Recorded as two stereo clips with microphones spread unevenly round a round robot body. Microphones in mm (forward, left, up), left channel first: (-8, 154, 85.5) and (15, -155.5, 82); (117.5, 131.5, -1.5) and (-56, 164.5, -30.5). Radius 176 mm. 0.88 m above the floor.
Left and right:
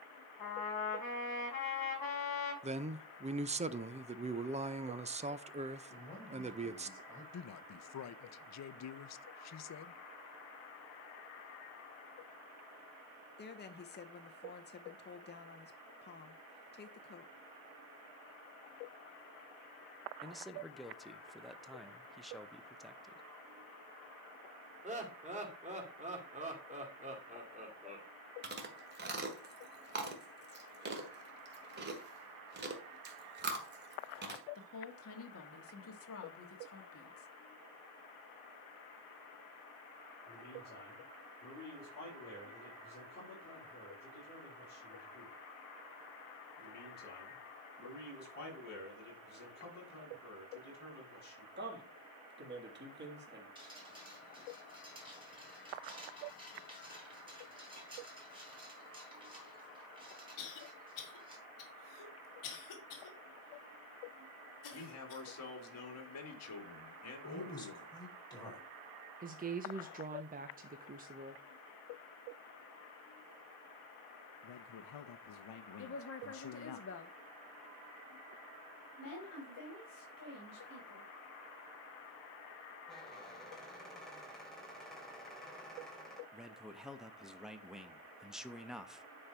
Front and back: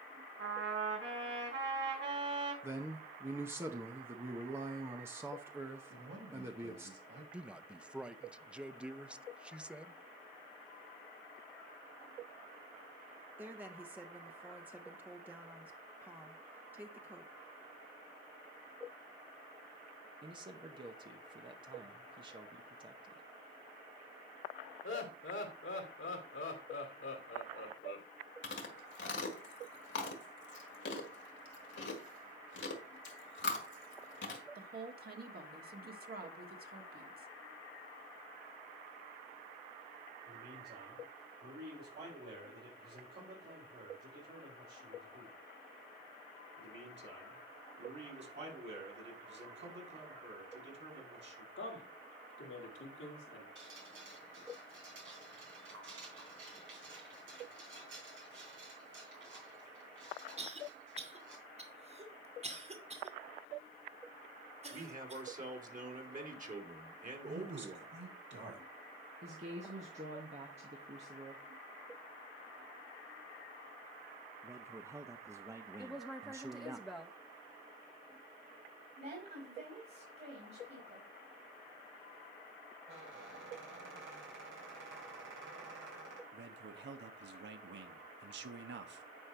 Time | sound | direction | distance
0.4 | a trumpet | 160° left | 5.5 m
2.6 | a man speaking | 140° right | 0.7 m
5.9 | a man speaking | 165° left | 5 m
7.3 | a man speaking | 95° left | 0.7 m
13.4 | a woman speaking | 115° left | 0.8 m
20.2 | a man speaking | 175° right | 0.9 m
24.8 | laughter | 20° right | 2.5 m
28.4 | chewing | 25° right | 1.5 m
34.5 | a woman speaking | 140° left | 1.6 m
40.3 | a man speaking | 155° left | 4 m
46.6 | a man speaking | 155° left | 6 m
51.6 | a man speaking | 30° right | 2 m
53.5 | dripping | 160° right | 3 m
60.4 | a cough | 115° left | 2.5 m
64.7 | a man speaking | 130° left | 2.5 m
67.2 | a man speaking | 170° left | 3.5 m
69.2 | a woman speaking | 145° right | 0.7 m
74.4 | a man speaking | 95° left | 0.7 m
75.8 | a woman speaking | 90° left | 0.9 m
79.0 | a woman speaking | 135° left | 4 m
82.9 | a squeak | 175° right | 2.5 m
86.3 | a man speaking | 175° right | 0.8 m